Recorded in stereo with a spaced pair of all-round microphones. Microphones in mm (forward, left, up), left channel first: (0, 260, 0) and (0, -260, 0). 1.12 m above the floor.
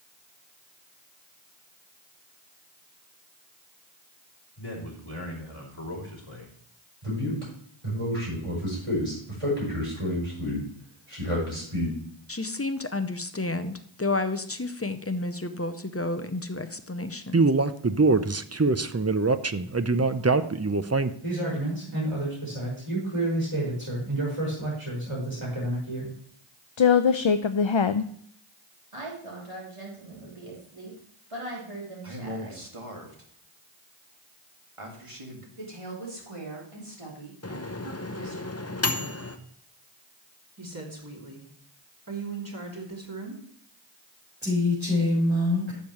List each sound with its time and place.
4.6 s a man speaking: 45° left (ahead or behind), 3 m
7.0 s a man speaking: 85° right, 6.5 m
12.3 s a woman speaking: 25° left (ahead or behind), 0.6 m
17.3 s a man speaking: 30° right (ahead or behind), 0.5 m
21.2 s a man speaking: 75° right (ahead or behind), 5.5 m
26.8 s a woman speaking: 60° left (ahead or behind), 0.5 m
28.9 s a woman speaking: 75° right (ahead or behind), 3 m
32.0 s a man speaking: 80° right, 2 m
35.6 s a woman speaking: 80° right, 3.5 m
37.4 s a microwave: 30° left (ahead or behind), 0.7 m
40.6 s a woman speaking: 40° right (ahead or behind), 3 m
44.4 s a woman speaking: 20° right (ahead or behind), 4.5 m